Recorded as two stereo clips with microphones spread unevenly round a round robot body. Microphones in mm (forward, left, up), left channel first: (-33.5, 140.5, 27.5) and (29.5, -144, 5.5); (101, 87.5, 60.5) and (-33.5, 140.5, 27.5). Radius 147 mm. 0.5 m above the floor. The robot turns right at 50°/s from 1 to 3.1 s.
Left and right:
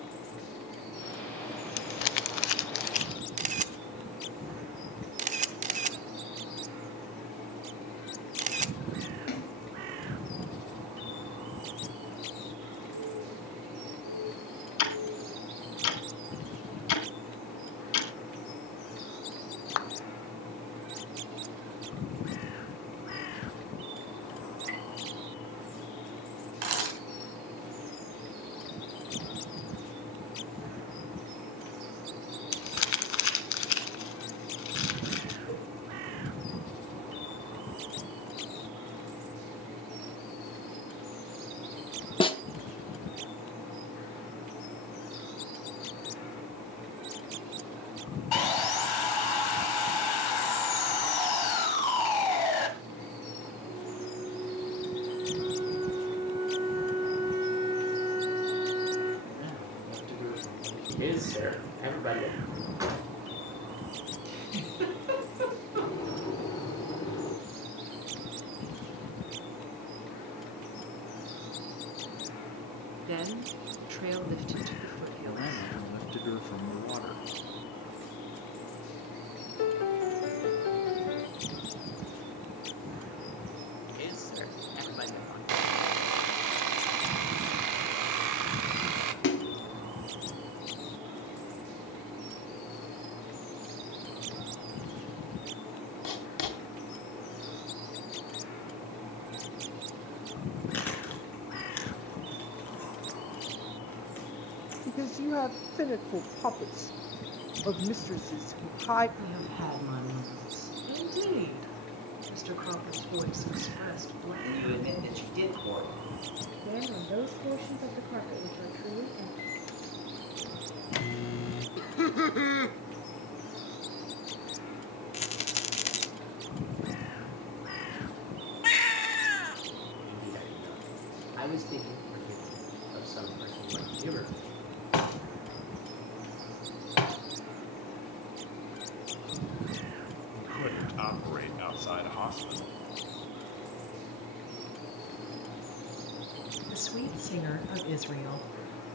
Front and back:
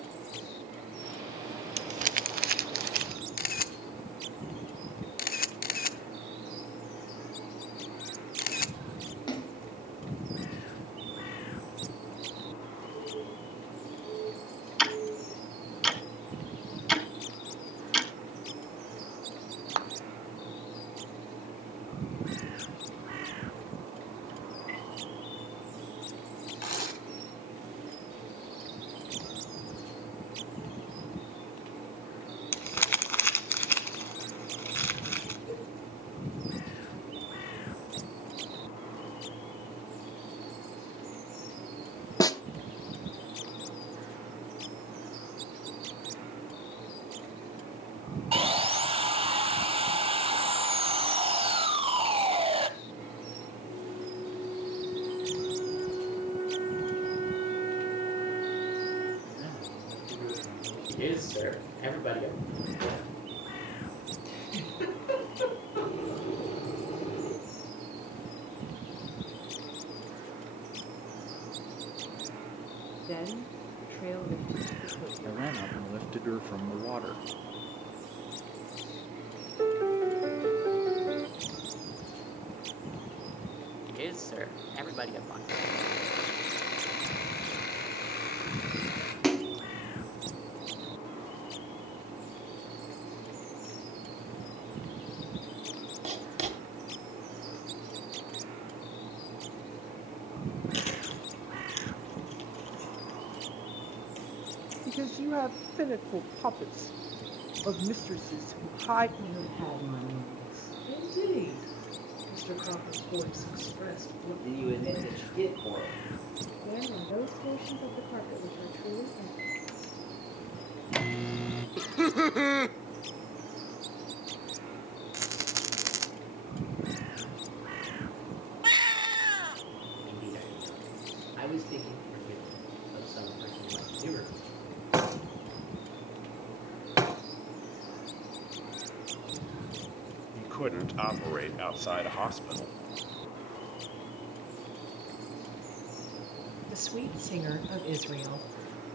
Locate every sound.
1.8 s crumpling: 110° left, 0.8 m; by 3.2 s 175° left, 0.8 m
3.4 s a camera shutter: 20° right, 0.7 m
9.3 s a splash: 40° left, 1.5 m
12.9 s a bird: 100° right, 3 m
14.8 s ticking: 65° left, 3 m
19.8 s a clap: 150° left, 0.9 m
24.7 s tapping: 130° right, 9.5 m
26.6 s a camera shutter: 75° right, 5 m
32.5 s crumpling: 55° left, 1.7 m
35.5 s a cowbell: 10° right, 8.5 m
42.2 s a snare drum: 40° left, 1.0 m
48.3 s sawing: 110° left, 1.6 m
53.6 s a flute: 5° right, 9.5 m
59.2 s a man speaking: 150° right, 7 m
60.9 s a man speaking: straight ahead, 8.5 m
62.5 s a drawer: 155° right, 3 m
64.2 s a giggle: 20° right, 5.5 m
65.8 s boiling: 25° left, 9.5 m
67.5 s ticking: 45° left, 3.5 m
73.1 s a woman speaking: 105° right, 1.2 m
75.2 s a man speaking: 100° left, 0.8 m
79.6 s a piano: 85° left, 0.5 m
83.9 s a man speaking: 70° left, 1.9 m
85.5 s sawing: 55° right, 1.0 m
89.2 s a splash: 85° left, 1.2 m
96.0 s writing: 125° left, 3 m
100.7 s chewing: 20° left, 4.5 m
104.9 s a woman speaking: 175° right, 0.8 m
109.2 s a woman speaking: 120° right, 4.5 m
110.9 s a woman speaking: 50° right, 2.5 m
114.4 s a man speaking: 110° right, 5.5 m
116.7 s a woman speaking: 25° right, 1.6 m
119.4 s a microwave: 75° left, 0.7 m
121.8 s laughter: 90° left, 1.0 m
125.1 s a rattle: 160° left, 0.9 m
128.6 s a baby crying: 95° left, 1.2 m
130.1 s a man speaking: 155° right, 7 m
134.9 s a door slam: 90° left, 2 m
140.3 s a man speaking: 70° left, 2.0 m
146.7 s a woman speaking: 155° left, 3 m